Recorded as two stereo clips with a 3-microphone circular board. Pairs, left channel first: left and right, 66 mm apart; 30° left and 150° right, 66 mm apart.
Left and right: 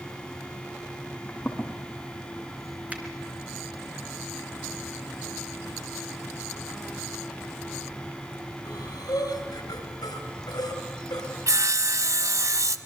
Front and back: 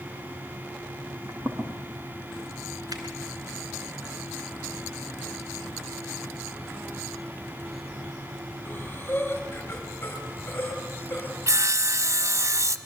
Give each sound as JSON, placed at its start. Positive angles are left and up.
{"t": 1.1, "sound": "footsteps", "azimuth_deg": 165, "distance_m": 3.5}
{"t": 2.9, "sound": "a finger snap", "azimuth_deg": -155, "distance_m": 2.5}
{"t": 8.7, "sound": "breathing", "azimuth_deg": 95, "distance_m": 4.0}
{"t": 11.5, "sound": "sawing", "azimuth_deg": -115, "distance_m": 0.7}